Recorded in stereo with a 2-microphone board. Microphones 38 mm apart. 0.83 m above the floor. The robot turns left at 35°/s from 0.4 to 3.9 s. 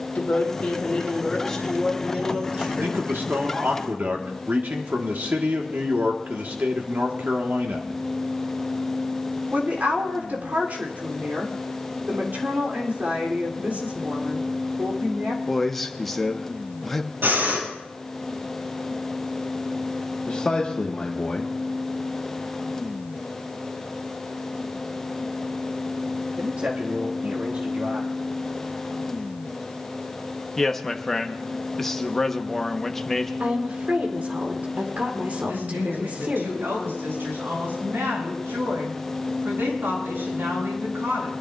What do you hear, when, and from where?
0.1 s a woman speaking: 40° left, 4 m; by 3.1 s 55° right, 4 m
2.8 s a man speaking: 85° right, 1.6 m; by 7.9 s 120° right, 1.6 m
9.5 s a woman speaking: 50° right (ahead or behind), 3 m
15.4 s a man speaking: 5° left (ahead or behind), 1.2 m
17.2 s breathing: 70° right (ahead or behind), 5 m
20.3 s a man speaking: 30° left (ahead or behind), 1.5 m
26.4 s a man speaking: 55° right (ahead or behind), 1.7 m
30.6 s a man speaking: 10° left (ahead or behind), 1.0 m
33.4 s a woman speaking: 45° right (ahead or behind), 2.0 m
35.5 s a woman speaking: 85° right, 7.5 m